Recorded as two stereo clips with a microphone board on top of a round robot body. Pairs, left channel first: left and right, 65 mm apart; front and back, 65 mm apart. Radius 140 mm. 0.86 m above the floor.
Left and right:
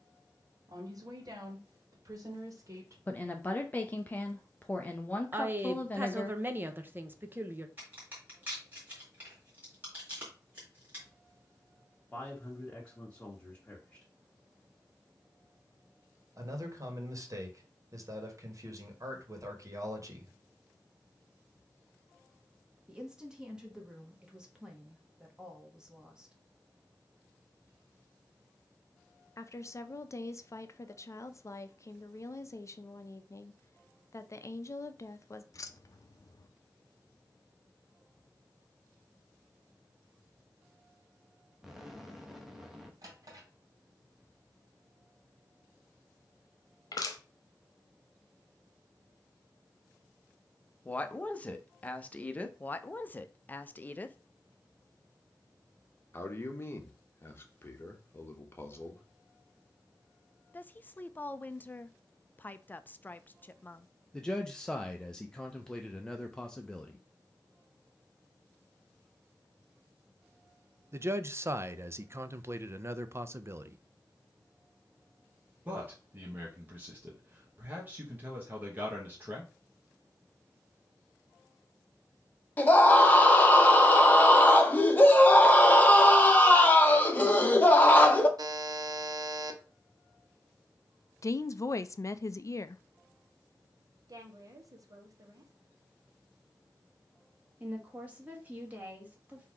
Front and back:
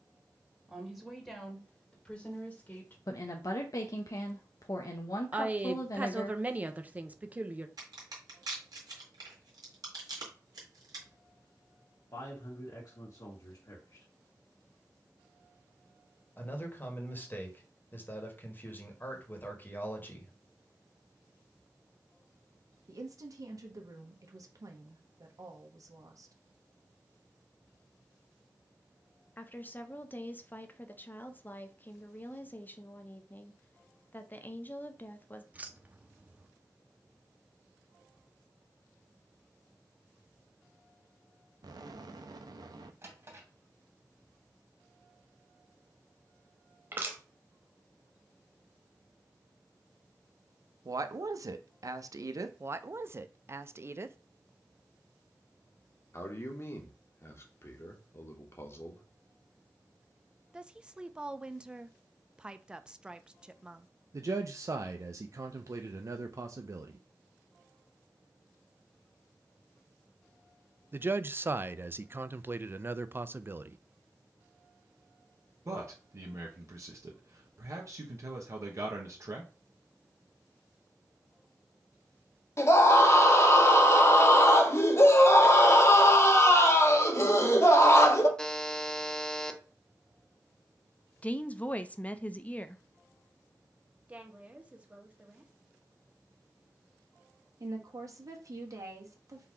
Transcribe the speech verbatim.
On his way down, the prisoner escaped. Put in a buttered baking pan, pour in one cup I full of vinegar. I pass over many other things peculiar. five hundred excellent soldiers perished. Another common mistake is that of confusing art with archaeology. The instant he entered the room, it was plain that all was lost. After several days' fight for the child's life came the realization one evening that the angel of death was What was it? Asked Edith. What was it? Asked Edith. How do you mean? Asked Peter, a little puzzled. Does he sleep all winter? Piped up Striped Chipmunk. The judge sighed as he contemplated another possibility. The judge sighed as he contemplated another possibility. But, the American persisted, perhaps you can tell us how they got on his track? Dane's voice met his ear. Danglars as well as the rest? In the course of a few days, the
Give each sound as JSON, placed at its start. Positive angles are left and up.
{"t": 0.7, "sound": "a woman speaking", "azimuth_deg": -100, "distance_m": 1.7}
{"t": 3.1, "sound": "a woman speaking", "azimuth_deg": 25, "distance_m": 0.7}
{"t": 5.3, "sound": "a woman speaking", "azimuth_deg": -125, "distance_m": 0.9}
{"t": 7.8, "sound": "a crack", "azimuth_deg": -160, "distance_m": 1.6}
{"t": 12.1, "sound": "a man speaking", "azimuth_deg": 20, "distance_m": 1.3}
{"t": 16.4, "sound": "a man speaking", "azimuth_deg": -55, "distance_m": 1.5}
{"t": 22.9, "sound": "a woman speaking", "azimuth_deg": -165, "distance_m": 1.0}
{"t": 29.4, "sound": "a woman speaking", "azimuth_deg": 55, "distance_m": 0.7}
{"t": 35.5, "sound": "keys jangling", "azimuth_deg": 120, "distance_m": 0.6}
{"t": 41.6, "sound": "an explosion", "azimuth_deg": -175, "distance_m": 0.7}
{"t": 43.0, "sound": "a drawer", "azimuth_deg": -125, "distance_m": 2.5}
{"t": 46.9, "sound": "crushing", "azimuth_deg": 125, "distance_m": 0.9}
{"t": 50.9, "sound": "a woman speaking", "azimuth_deg": 155, "distance_m": 0.6}
{"t": 52.6, "sound": "a woman speaking", "azimuth_deg": 145, "distance_m": 0.5}
{"t": 56.1, "sound": "a man speaking", "azimuth_deg": 40, "distance_m": 1.2}
{"t": 60.5, "sound": "a woman speaking", "azimuth_deg": 120, "distance_m": 0.5}
{"t": 64.1, "sound": "a man speaking", "azimuth_deg": 165, "distance_m": 0.5}
{"t": 70.9, "sound": "a man speaking", "azimuth_deg": -130, "distance_m": 0.5}
{"t": 75.7, "sound": "a man speaking", "azimuth_deg": -145, "distance_m": 1.1}
{"t": 82.6, "sound": "a scream", "azimuth_deg": 30, "distance_m": 1.3}
{"t": 88.4, "sound": "a buzzer", "azimuth_deg": -80, "distance_m": 0.8}
{"t": 91.2, "sound": "a woman speaking", "azimuth_deg": 65, "distance_m": 0.5}
{"t": 94.1, "sound": "a woman speaking", "azimuth_deg": -110, "distance_m": 1.5}
{"t": 97.6, "sound": "a woman speaking", "azimuth_deg": -155, "distance_m": 1.6}